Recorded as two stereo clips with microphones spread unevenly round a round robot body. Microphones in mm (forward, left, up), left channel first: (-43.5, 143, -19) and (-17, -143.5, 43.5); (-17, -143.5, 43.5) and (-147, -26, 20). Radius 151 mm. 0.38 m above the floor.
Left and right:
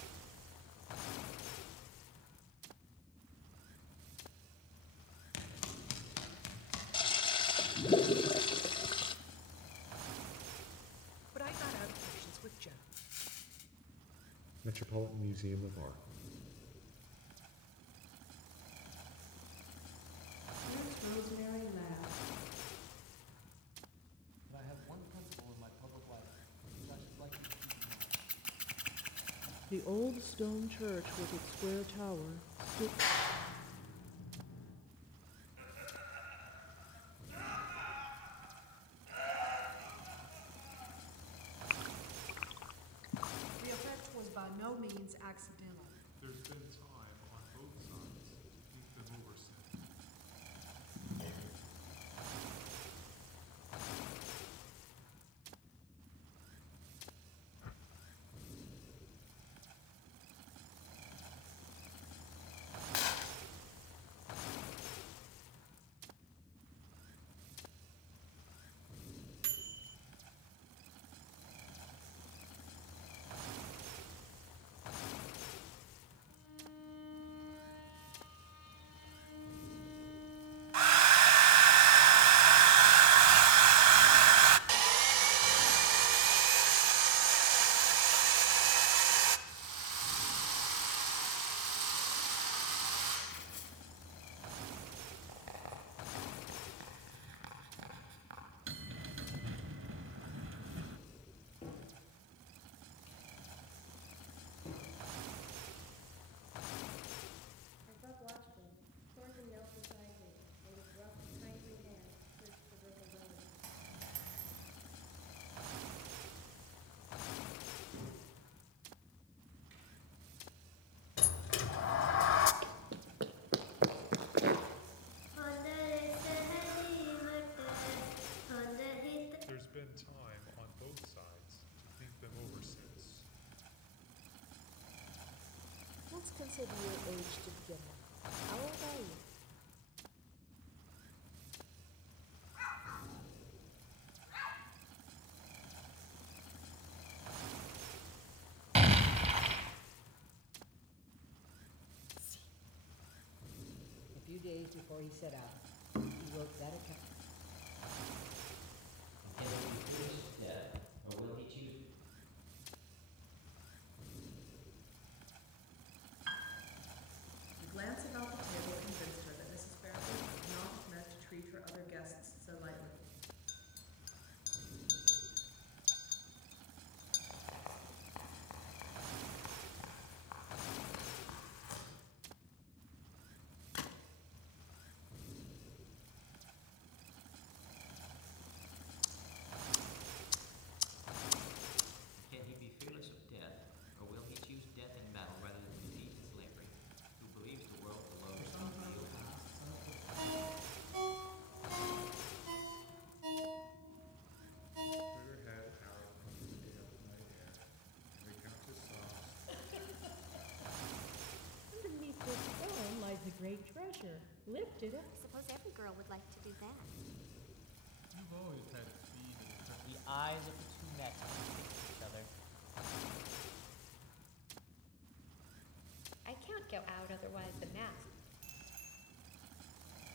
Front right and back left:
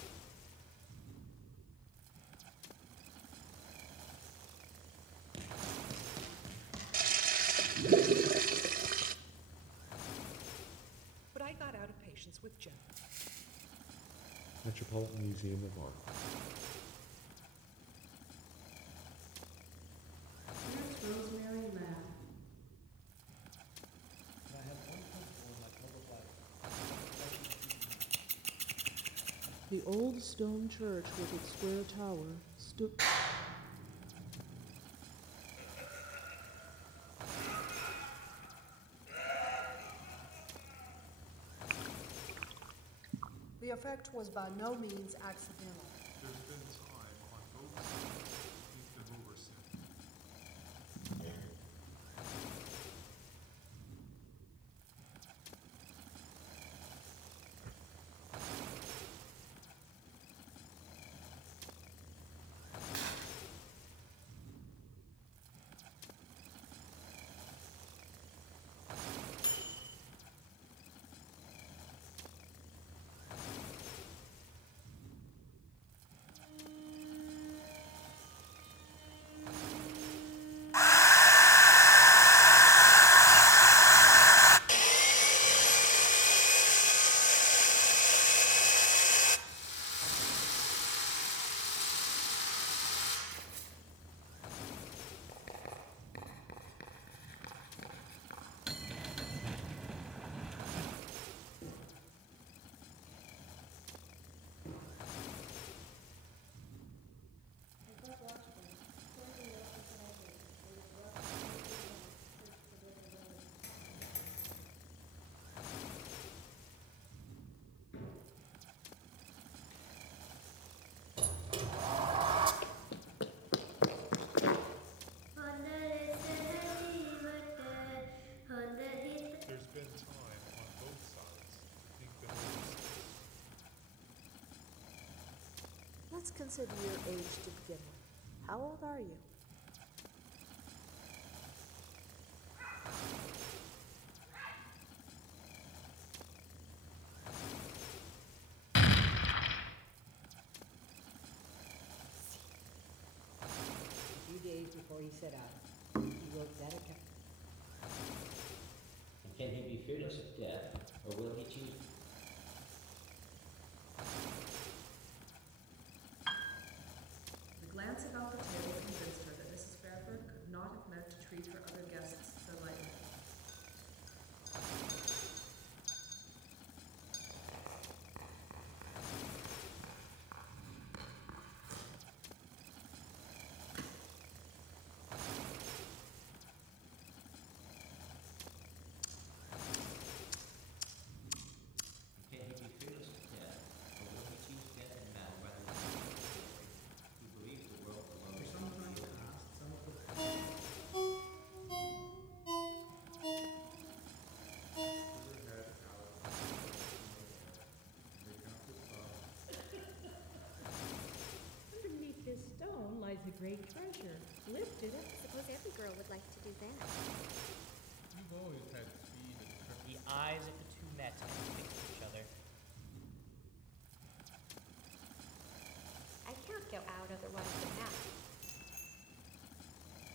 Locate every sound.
5.3 s footsteps: 65° left, 5 m; by 6.8 s 55° left, 6 m
6.9 s a toilet flushing: 160° left, 1.1 m
11.3 s a woman speaking: 125° left, 1.2 m
12.9 s an explosion: 110° left, 1.8 m
14.6 s a man speaking: 25° right, 1.1 m
20.7 s a woman speaking: 115° left, 6.5 m
24.5 s a man speaking: 70° right, 3.5 m
27.3 s scissors: 175° right, 1.5 m
29.7 s a woman speaking: 150° left, 0.9 m
33.0 s a clap: 140° left, 6 m
35.6 s laughter: 60° right, 8.5 m
41.7 s a gasp: 130° left, 0.6 m
43.6 s a woman speaking: 115° right, 2.5 m
46.2 s a man speaking: 160° right, 4.5 m
49.7 s a dropped coin: 25° right, 1.8 m
51.2 s a clunk: 25° left, 6.5 m
57.6 s a whoosh: 125° left, 0.7 m
62.9 s a gunshot: 100° left, 0.7 m
69.4 s a microwave: 80° right, 0.7 m
76.3 s a violin: 110° left, 6.5 m
80.7 s a hair dryer: 120° right, 0.7 m
84.7 s sawing: 85° right, 1.2 m
89.5 s a drill: 50° right, 7 m
93.3 s tearing paper: 140° left, 3.5 m
95.3 s writing: 70° right, 6.5 m
98.7 s a bell: 135° right, 1.4 m
101.6 s a cupboard door: 25° left, 6.5 m
107.9 s a woman speaking: 170° right, 7 m
113.6 s a dropped coin: 65° right, 3.5 m
117.9 s a cupboard door: 30° right, 8.5 m
121.2 s a sliding door: 85° left, 1.6 m
122.6 s running footsteps: 45° right, 0.6 m; by 124.7 s 30° right, 1.9 m
125.4 s singing: 120° left, 4 m
129.5 s a man speaking: 130° left, 1.9 m
136.1 s a woman speaking: 165° right, 1.5 m
142.6 s an explosion: 55° left, 2.5 m
148.8 s an explosion: 10° right, 1.0 m
152.2 s whispering: 105° left, 2 m
154.1 s a man speaking: 140° left, 1.7 m
155.9 s knocking: 160° right, 1.7 m
159.2 s a man speaking: 95° right, 8.5 m
160.7 s a cupboard door: 25° right, 0.8 m
166.3 s a piano: 130° right, 3.5 m
167.6 s a woman speaking: 145° left, 6 m
173.5 s a clink: 35° left, 1.8 m
177.3 s writing: 105° left, 6.5 m
183.8 s a gunshot: 90° left, 1.6 m
189.0 s ticking: 20° left, 0.8 m
192.2 s a man speaking: 105° left, 4.5 m
198.4 s a man speaking: 60° right, 6.5 m
200.2 s a ringtone: 105° right, 7 m
205.1 s a man speaking: 40° left, 5 m
209.5 s a giggle: 80° left, 5 m
211.7 s a woman speaking: 15° right, 1.2 m
215.1 s a woman speaking: 55° right, 1.2 m
218.1 s a man speaking: 40° right, 1.7 m
219.8 s a man speaking: 160° left, 2 m
226.2 s a woman speaking: 50° left, 1.9 m
228.4 s a bicycle bell: 95° right, 9.5 m